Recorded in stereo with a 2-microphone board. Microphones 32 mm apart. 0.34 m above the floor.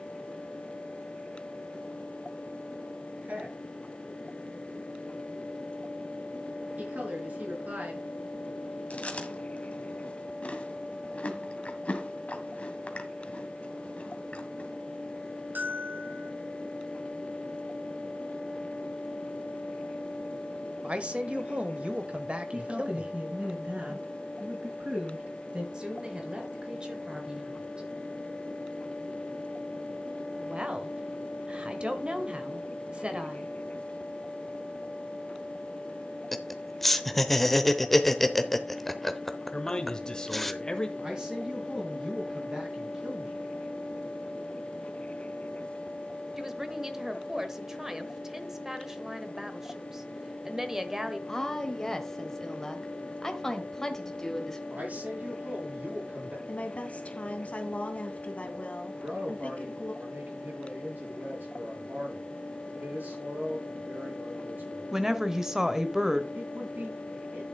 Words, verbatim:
Okay. He colored as he replied. I send you home, you will come back and kill me. He felt that if he admitted that, it would be proved that soon they had left the creature far behind. Well, I don't know how, said I. Her mind is disordered. Every I send you home, you will come back and kill me. She was bringing into her ports in triumph ten Spanish line of battleships, and many a galley. Ah, yes, says Ill-Luck. I find plenty to do in this world. I send you home, you will come back. In my best times, I long after thy will. Grotto party are making headway into the ice for our party, but it is slow and very arduous. Whenever he saw a bird, it would be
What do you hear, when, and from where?
3.2 s a man speaking: 80° right, 7.5 m
6.8 s a woman speaking: 60° right (ahead or behind), 5 m
8.9 s chewing: 45° left (ahead or behind), 1.8 m
15.6 s a bell: 80° right, 1.5 m
20.8 s a man speaking: 40° right (ahead or behind), 1.2 m
22.5 s a woman speaking: 50° right (ahead or behind), 5 m
25.7 s a woman speaking: 30° right (ahead or behind), 4.5 m
30.4 s a woman speaking: 35° right (ahead or behind), 1.8 m
36.3 s laughter: 10° left (ahead or behind), 0.8 m
39.5 s a man speaking: 30° left (ahead or behind), 1.4 m
41.0 s a man speaking: 25° right (ahead or behind), 3 m
46.4 s a woman speaking: 10° right (ahead or behind), 1.1 m
51.3 s a woman speaking: 20° left (ahead or behind), 1.5 m
54.7 s a man speaking: 60° right (ahead or behind), 8 m
56.5 s a woman speaking: 50° left (ahead or behind), 2.5 m
58.9 s a man speaking: 80° right, 7.5 m
64.9 s a woman speaking: 15° right (ahead or behind), 1.2 m
66.3 s a woman speaking: 70° right (ahead or behind), 3 m